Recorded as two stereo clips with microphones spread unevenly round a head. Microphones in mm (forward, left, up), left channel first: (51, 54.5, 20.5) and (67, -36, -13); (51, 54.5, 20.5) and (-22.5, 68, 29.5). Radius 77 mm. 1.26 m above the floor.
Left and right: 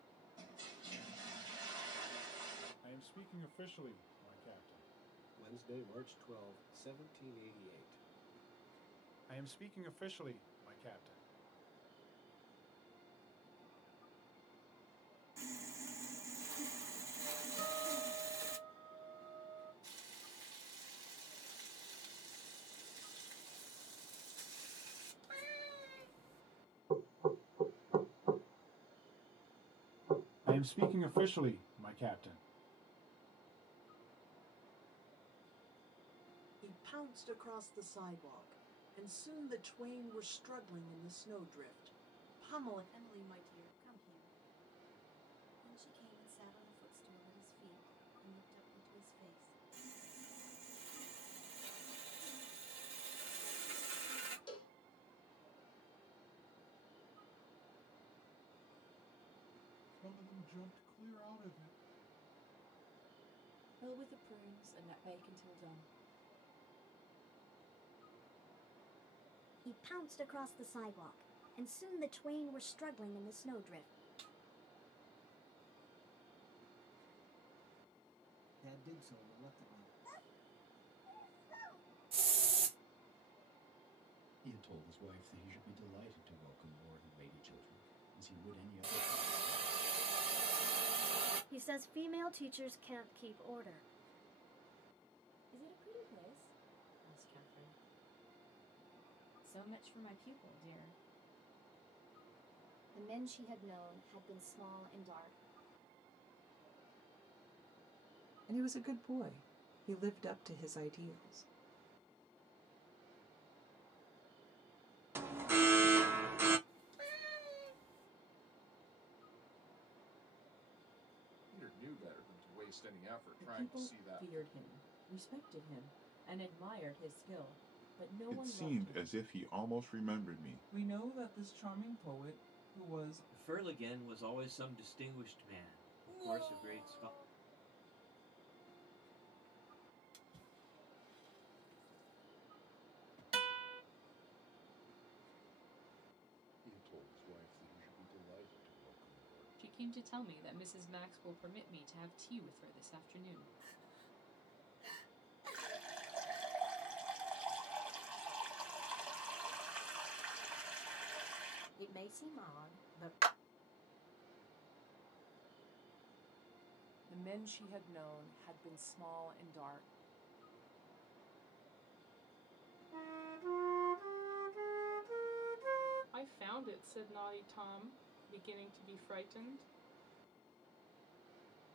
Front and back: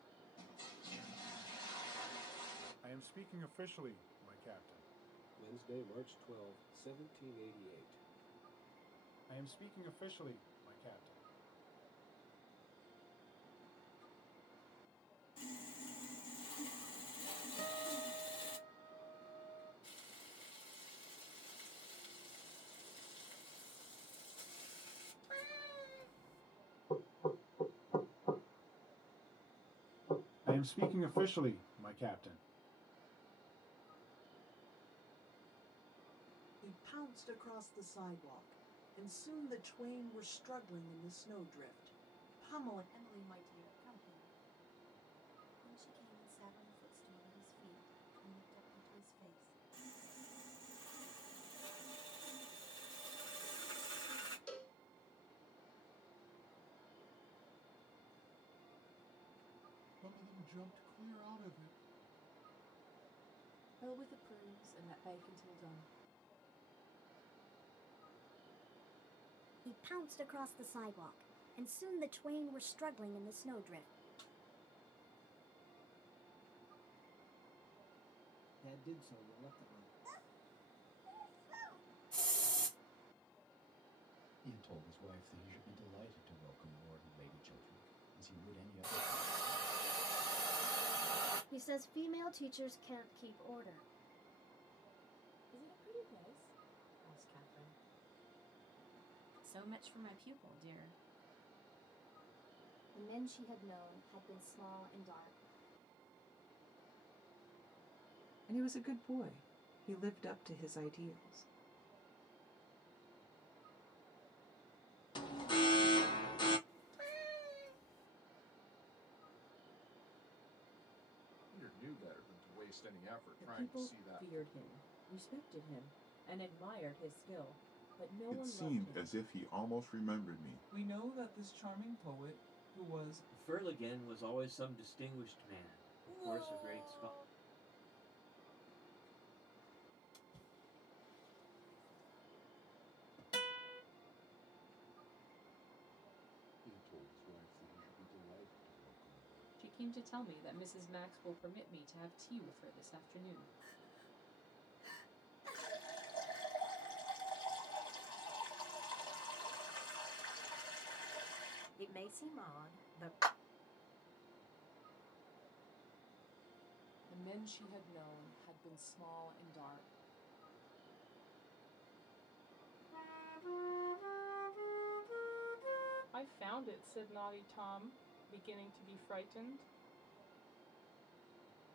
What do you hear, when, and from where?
0.4 s a toilet flushing: 45° right, 1.7 m
2.8 s a man speaking: 120° left, 0.7 m
5.4 s a man speaking: 35° right, 1.3 m
9.3 s a man speaking: 10° left, 0.7 m
15.4 s sawing: 15° right, 0.7 m
17.6 s a guitar: 40° right, 1.3 m
19.8 s frying: 25° right, 1.5 m
25.2 s a cat meowing: 55° right, 1.6 m
26.9 s knocking: 45° right, 0.5 m
30.5 s a man speaking: 90° right, 0.9 m
36.6 s a woman speaking: 60° right, 1.5 m
42.9 s a woman speaking: 75° right, 1.8 m
49.7 s sawing: 75° right, 1.6 m
54.5 s a cowbell: 65° left, 0.8 m
60.0 s a man speaking: 165° left, 0.8 m
63.8 s a woman speaking: 85° right, 1.8 m
69.7 s a woman speaking: 140° right, 0.5 m
74.2 s a snare drum: 65° right, 1.4 m
78.6 s a man speaking: 25° right, 1.5 m
80.0 s a child speaking: 140° left, 0.8 m
82.1 s a hiss: 90° right, 1.0 m
84.4 s a man speaking: 85° right, 1.8 m
88.8 s a hiss: 80° right, 1.7 m
91.5 s a woman speaking: 30° right, 0.8 m
95.5 s a woman speaking: 85° right, 1.7 m
99.4 s a woman speaking: 165° left, 0.8 m
102.9 s a woman speaking: 90° right, 1.2 m
108.5 s a woman speaking: 75° right, 0.7 m
115.2 s an alarm: 20° right, 0.7 m
116.7 s a cat meowing: 110° right, 0.8 m
121.5 s a man speaking: 45° right, 1.7 m
123.4 s a woman speaking: 25° right, 1.4 m
128.3 s a man speaking: 30° right, 0.5 m
130.7 s a woman speaking: 135° right, 1.0 m
133.3 s a man speaking: 75° right, 1.3 m
136.1 s a man speaking: 120° right, 0.5 m
140.1 s a splash: 55° right, 1.3 m
143.3 s a guitar: 65° right, 1.5 m
146.6 s a man speaking: 65° right, 1.5 m
149.6 s a woman speaking: 55° right, 1.3 m
153.6 s crying: 55° right, 1.2 m
155.5 s a running tap: 5° left, 1.0 m
161.8 s a woman speaking: 40° left, 0.8 m
163.2 s a clap: 75° right, 1.0 m
167.1 s a woman speaking: 20° right, 0.7 m
172.9 s a flute: 20° right, 1.0 m
176.1 s a woman speaking: 45° right, 1.5 m